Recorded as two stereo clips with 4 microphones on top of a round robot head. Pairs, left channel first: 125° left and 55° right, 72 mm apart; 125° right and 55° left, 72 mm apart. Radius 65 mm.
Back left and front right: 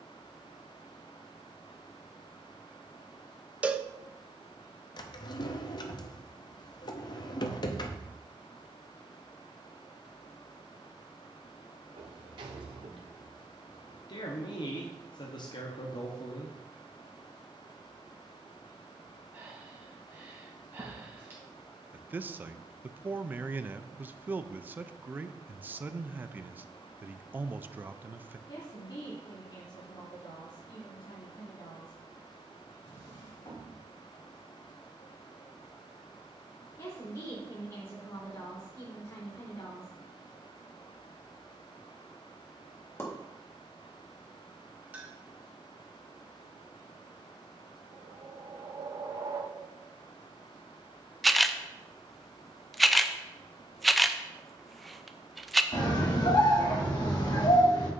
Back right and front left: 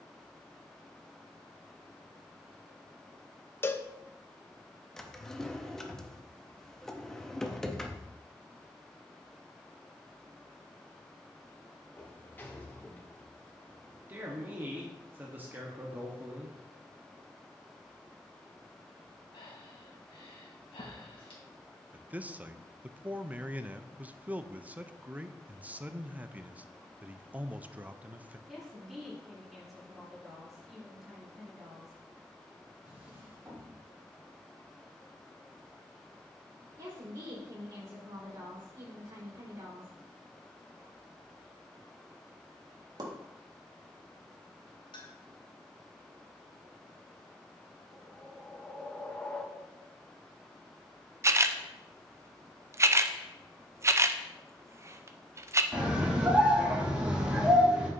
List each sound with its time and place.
3.6 s a cowbell: 110° right, 0.7 m
5.0 s a drawer: 150° left, 0.7 m
12.0 s a sliding door: 60° right, 0.9 m
14.1 s a man speaking: 115° left, 1.2 m
19.3 s breathing: 115° right, 3 m
21.9 s a man speaking: 5° right, 0.6 m
28.5 s a woman speaking: 140° left, 2.5 m
32.9 s a drawer: 115° left, 4 m
36.8 s a woman speaking: 85° left, 3.5 m
43.0 s a pop: 75° left, 1.7 m
44.9 s a clink: 120° right, 1.3 m
47.9 s a whoosh: 55° right, 0.9 m
51.2 s a camera shutter: 40° left, 0.7 m
55.7 s a scream: 125° left, 2.5 m